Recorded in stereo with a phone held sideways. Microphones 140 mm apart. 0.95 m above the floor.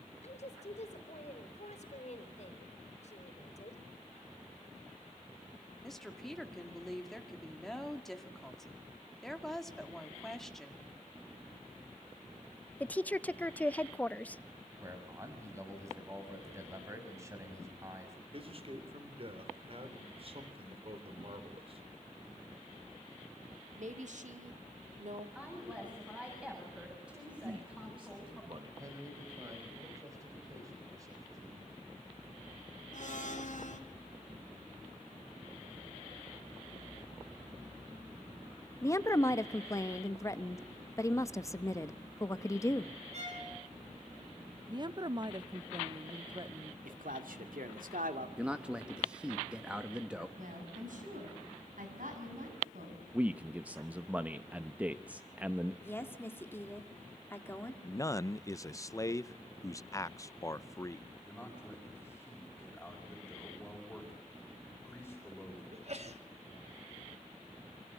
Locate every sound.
0.2 s a woman speaking: 55° left (ahead or behind), 3.5 m
5.8 s a woman speaking: centre (ahead or behind), 2 m
12.8 s a woman speaking: 10° left (ahead or behind), 0.5 m
14.8 s a man speaking: 20° right (ahead or behind), 5 m
18.3 s a man speaking: 45° right (ahead or behind), 3.5 m
23.8 s a woman speaking: 60° right (ahead or behind), 2 m
25.4 s a woman speaking: 10° right (ahead or behind), 6.5 m
27.4 s a man speaking: 35° right (ahead or behind), 1.5 m
28.8 s a man speaking: 25° right (ahead or behind), 4.5 m
32.9 s a blender: 65° left (ahead or behind), 2.5 m
38.8 s a woman speaking: 20° left (ahead or behind), 0.9 m
43.1 s a violin: 55° right (ahead or behind), 10 m
44.7 s a woman speaking: 35° right (ahead or behind), 0.7 m
46.9 s a man speaking: 80° right, 2.5 m
48.4 s a man speaking: 5° right (ahead or behind), 1.4 m
50.4 s a woman speaking: 70° right (ahead or behind), 7.5 m
53.1 s a man speaking: 10° right (ahead or behind), 0.7 m
55.8 s a woman speaking: 15° left (ahead or behind), 2.5 m
57.8 s a man speaking: 25° left (ahead or behind), 0.6 m
61.3 s a man speaking: 5° left (ahead or behind), 5.5 m
65.7 s a sneeze: 50° right (ahead or behind), 2.5 m